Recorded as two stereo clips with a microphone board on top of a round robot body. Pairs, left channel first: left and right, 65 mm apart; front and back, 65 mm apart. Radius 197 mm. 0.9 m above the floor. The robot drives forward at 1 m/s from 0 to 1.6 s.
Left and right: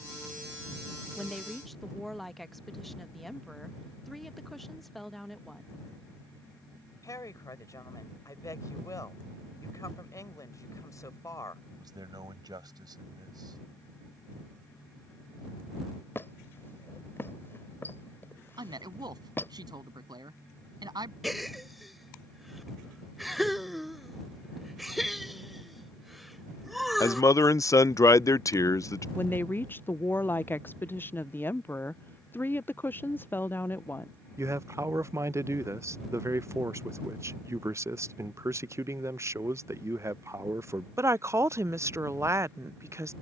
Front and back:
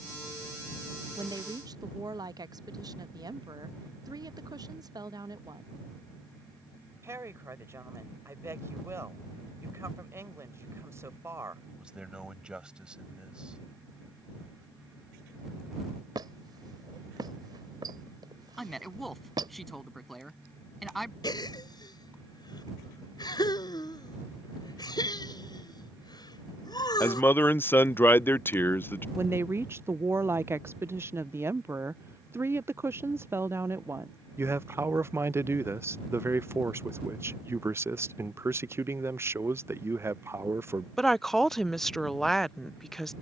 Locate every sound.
1.2 s a woman speaking: 175° left; by 5.7 s straight behind
7.0 s a woman speaking: 130° left
11.8 s a man speaking: 105° right
16.1 s a squeak: 150° left
18.6 s a man speaking: 90° right
21.2 s a gasp: straight ahead
27.0 s a man speaking: 55° left
29.1 s a woman speaking: 140° left
34.4 s a man speaking: 130° right
41.0 s a woman speaking: 85° right